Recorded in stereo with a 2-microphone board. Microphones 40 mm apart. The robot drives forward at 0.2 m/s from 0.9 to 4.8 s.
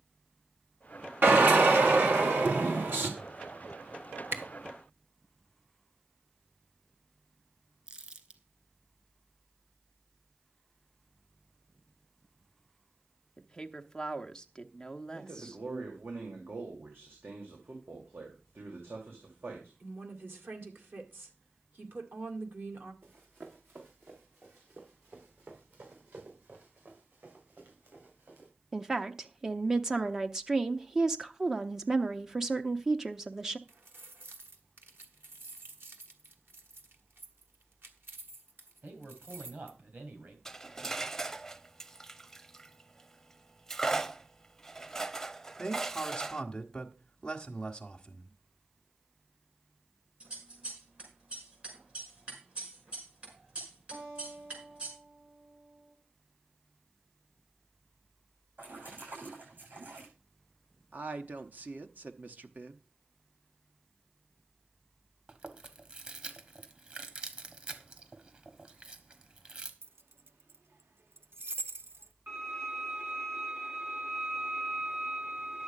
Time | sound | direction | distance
1.2 | a drill | 60° right (ahead or behind) | 2.5 m
4.3 | a camera shutter | 70° right (ahead or behind) | 1.2 m
7.9 | crumpling | 25° right (ahead or behind) | 1.5 m
13.4 | a woman speaking | 15° left (ahead or behind) | 0.9 m
15.1 | a man speaking | 65° right (ahead or behind) | 2.5 m
19.8 | a woman speaking | 65° right (ahead or behind) | 2.5 m
23.0 | running footsteps | 70° right (ahead or behind) | 3 m
28.7 | a woman speaking | 15° right (ahead or behind) | 0.6 m
33.7 | keys jangling | 65° right (ahead or behind) | 1.4 m
38.8 | a man speaking | 60° right (ahead or behind) | 4 m
40.5 | cutlery clinking | 10° left (ahead or behind) | 0.5 m
45.6 | a man speaking | 15° left (ahead or behind) | 1.5 m
50.2 | scissors | 40° right (ahead or behind) | 6 m
53.9 | a guitar | 75° right (ahead or behind) | 4 m
58.6 | a splash | 50° right (ahead or behind) | 9.5 m
60.9 | a woman speaking | 45° right (ahead or behind) | 1.0 m
65.3 | chewing | 30° right (ahead or behind) | 1.4 m
69.8 | keys jangling | 75° right (ahead or behind) | 0.8 m
72.3 | a violin | 75° right (ahead or behind) | 5.5 m